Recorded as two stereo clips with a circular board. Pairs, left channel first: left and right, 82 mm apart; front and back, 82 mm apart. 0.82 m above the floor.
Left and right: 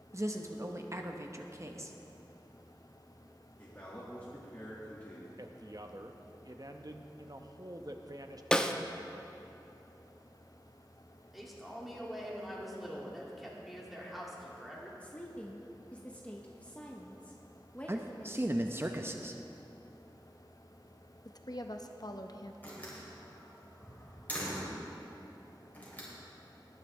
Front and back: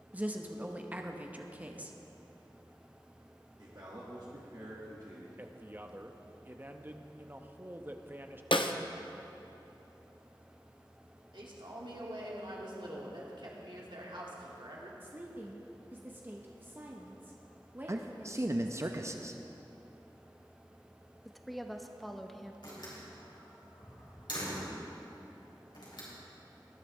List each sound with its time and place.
0.1 s a woman speaking: 115° right, 0.9 m
3.6 s a man speaking: 160° left, 1.8 m
5.4 s a man speaking: 120° right, 0.7 m
8.5 s a snare drum: 10° left, 0.5 m
11.3 s a man speaking: straight behind, 2.5 m
15.0 s a woman speaking: 145° left, 0.8 m
17.9 s a man speaking: 140° right, 0.5 m
21.2 s a woman speaking: 90° left, 0.7 m
22.6 s a door slam: 20° left, 3.5 m